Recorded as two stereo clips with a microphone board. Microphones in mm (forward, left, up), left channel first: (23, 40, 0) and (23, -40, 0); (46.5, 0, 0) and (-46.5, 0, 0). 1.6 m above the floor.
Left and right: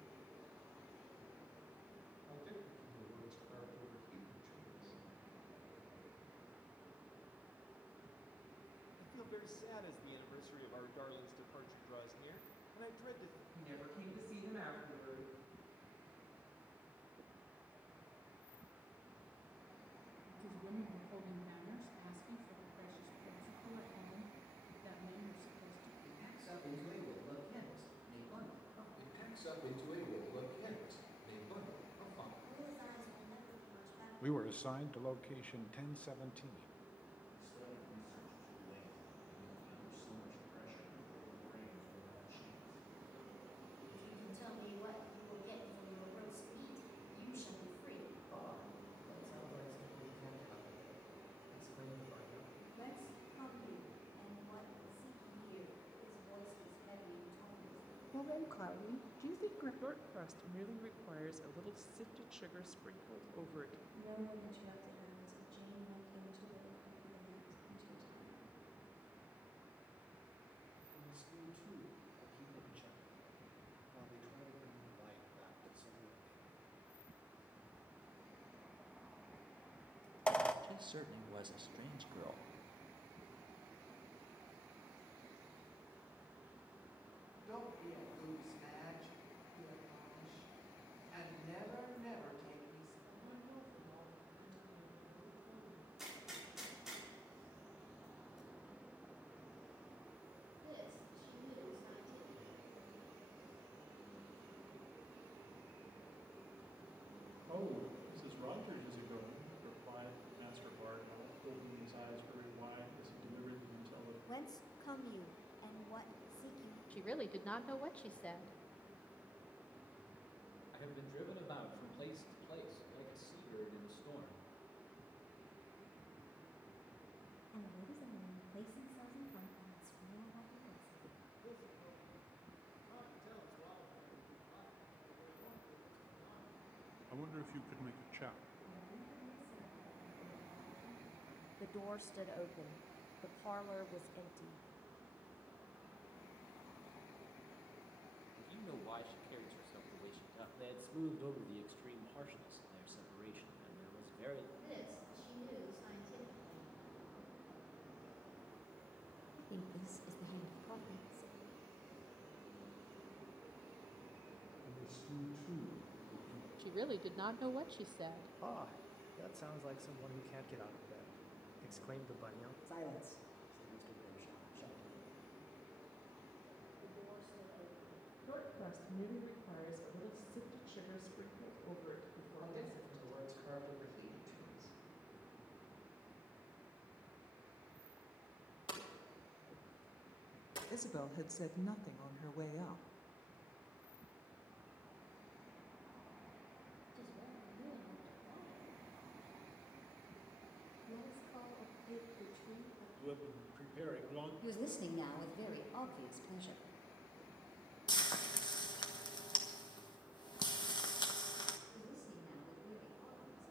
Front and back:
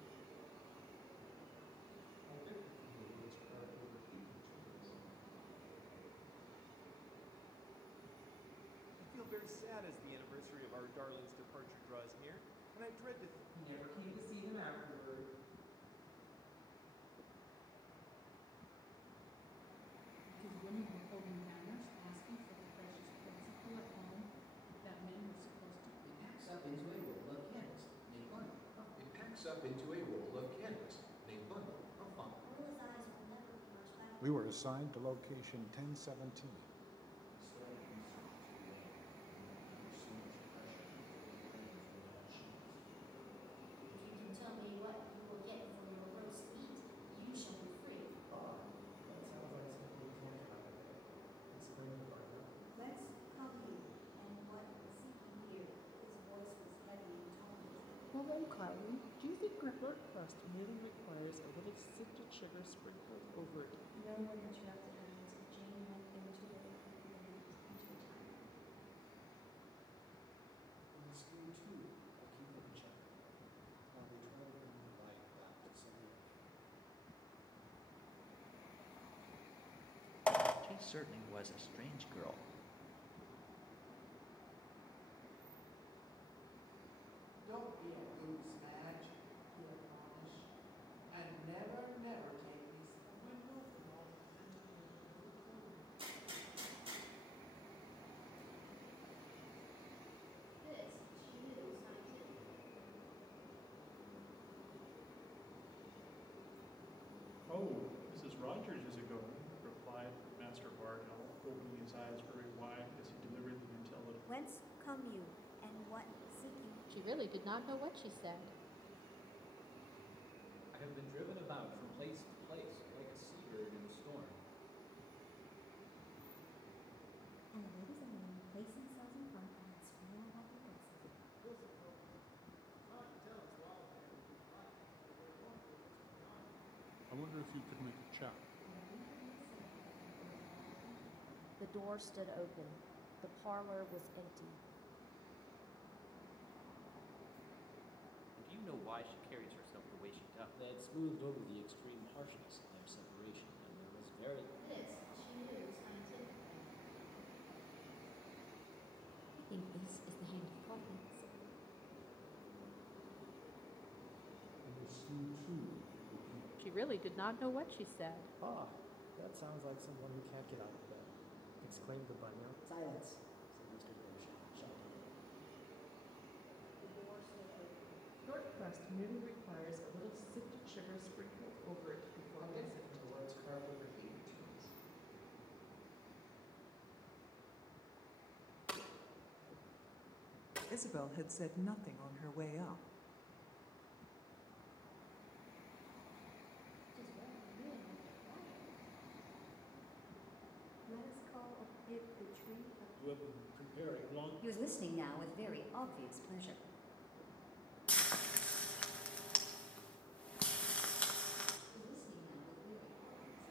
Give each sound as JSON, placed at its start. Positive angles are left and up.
{"t": 2.3, "sound": "a man speaking", "azimuth_deg": -170, "distance_m": 7.0}
{"t": 9.0, "sound": "a man speaking", "azimuth_deg": 120, "distance_m": 1.1}
{"t": 13.5, "sound": "a woman speaking", "azimuth_deg": -165, "distance_m": 8.0}
{"t": 20.3, "sound": "a woman speaking", "azimuth_deg": -60, "distance_m": 2.0}
{"t": 26.0, "sound": "a man speaking", "azimuth_deg": 175, "distance_m": 6.5}
{"t": 29.0, "sound": "a man speaking", "azimuth_deg": 100, "distance_m": 3.5}
{"t": 32.4, "sound": "a woman speaking", "azimuth_deg": -140, "distance_m": 6.5}
{"t": 34.2, "sound": "a man speaking", "azimuth_deg": 155, "distance_m": 0.7}
{"t": 37.3, "sound": "a man speaking", "azimuth_deg": 145, "distance_m": 6.5}
{"t": 43.9, "sound": "a woman speaking", "azimuth_deg": 150, "distance_m": 6.0}
{"t": 48.3, "sound": "a man speaking", "azimuth_deg": 160, "distance_m": 6.0}
{"t": 52.8, "sound": "a woman speaking", "azimuth_deg": 150, "distance_m": 4.5}
{"t": 58.1, "sound": "a woman speaking", "azimuth_deg": 40, "distance_m": 1.3}
{"t": 59.8, "sound": "a woman speaking", "azimuth_deg": -5, "distance_m": 0.8}
{"t": 63.9, "sound": "a woman speaking", "azimuth_deg": -110, "distance_m": 3.0}
{"t": 70.9, "sound": "a man speaking", "azimuth_deg": -165, "distance_m": 3.0}
{"t": 77.8, "sound": "a squeak", "azimuth_deg": 45, "distance_m": 0.8}
{"t": 80.6, "sound": "a man speaking", "azimuth_deg": -75, "distance_m": 0.9}
{"t": 87.5, "sound": "a woman speaking", "azimuth_deg": -175, "distance_m": 6.0}
{"t": 93.0, "sound": "a woman speaking", "azimuth_deg": -90, "distance_m": 5.0}
{"t": 96.0, "sound": "a gunshot", "azimuth_deg": -175, "distance_m": 5.5}
{"t": 100.6, "sound": "a woman speaking", "azimuth_deg": -120, "distance_m": 4.0}
{"t": 107.5, "sound": "a man speaking", "azimuth_deg": -95, "distance_m": 2.0}
{"t": 114.3, "sound": "a woman speaking", "azimuth_deg": 60, "distance_m": 1.0}
{"t": 116.9, "sound": "a woman speaking", "azimuth_deg": 160, "distance_m": 0.8}
{"t": 120.7, "sound": "a man speaking", "azimuth_deg": 120, "distance_m": 2.0}
{"t": 127.5, "sound": "a woman speaking", "azimuth_deg": 40, "distance_m": 1.6}
{"t": 131.4, "sound": "a man speaking", "azimuth_deg": 40, "distance_m": 3.0}
{"t": 137.1, "sound": "a man speaking", "azimuth_deg": -150, "distance_m": 0.8}
{"t": 138.6, "sound": "a woman speaking", "azimuth_deg": -150, "distance_m": 7.0}
{"t": 141.6, "sound": "a woman speaking", "azimuth_deg": 140, "distance_m": 0.7}
{"t": 148.4, "sound": "a man speaking", "azimuth_deg": 110, "distance_m": 1.2}
{"t": 150.6, "sound": "a man speaking", "azimuth_deg": -20, "distance_m": 1.4}
{"t": 154.6, "sound": "a woman speaking", "azimuth_deg": -165, "distance_m": 6.5}
{"t": 159.4, "sound": "a woman speaking", "azimuth_deg": 35, "distance_m": 1.4}
{"t": 164.7, "sound": "a man speaking", "azimuth_deg": 165, "distance_m": 1.6}
{"t": 166.6, "sound": "a woman speaking", "azimuth_deg": -70, "distance_m": 0.5}
{"t": 168.4, "sound": "a man speaking", "azimuth_deg": 175, "distance_m": 1.0}
{"t": 172.7, "sound": "a man speaking", "azimuth_deg": 30, "distance_m": 2.0}
{"t": 176.8, "sound": "a woman speaking", "azimuth_deg": -65, "distance_m": 3.0}
{"t": 178.3, "sound": "a woman speaking", "azimuth_deg": 95, "distance_m": 2.5}
{"t": 182.4, "sound": "a man speaking", "azimuth_deg": -135, "distance_m": 6.0}
{"t": 188.7, "sound": "hammering", "azimuth_deg": 75, "distance_m": 3.0}
{"t": 190.7, "sound": "a woman speaking", "azimuth_deg": 60, "distance_m": 1.0}
{"t": 196.9, "sound": "a woman speaking", "azimuth_deg": -90, "distance_m": 3.5}
{"t": 200.9, "sound": "a woman speaking", "azimuth_deg": 65, "distance_m": 1.5}
{"t": 203.0, "sound": "a man speaking", "azimuth_deg": -10, "distance_m": 2.0}
{"t": 204.4, "sound": "a woman speaking", "azimuth_deg": 65, "distance_m": 1.9}
{"t": 207.9, "sound": "frying", "azimuth_deg": 75, "distance_m": 1.2}
{"t": 211.7, "sound": "a woman speaking", "azimuth_deg": 165, "distance_m": 5.5}